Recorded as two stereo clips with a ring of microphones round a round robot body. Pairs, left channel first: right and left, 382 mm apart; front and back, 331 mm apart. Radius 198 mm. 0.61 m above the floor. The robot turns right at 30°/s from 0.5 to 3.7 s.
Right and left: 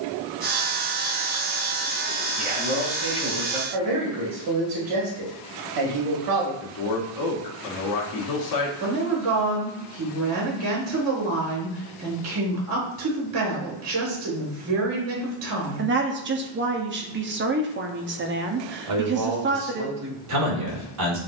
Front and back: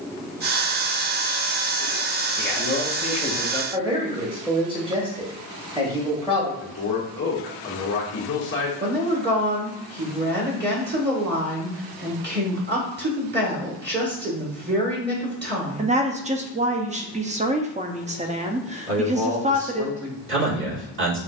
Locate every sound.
2.4 s a man speaking: 30° left, 1.4 m; by 3.6 s 70° left, 1.4 m
3.7 s a man speaking: 110° left, 1.5 m
6.6 s a man speaking: 55° right, 1.3 m
8.8 s a woman speaking: 120° left, 2 m
15.8 s a woman speaking: 125° left, 0.9 m
18.9 s a man speaking: 130° left, 2.5 m
20.3 s a man speaking: 130° left, 2 m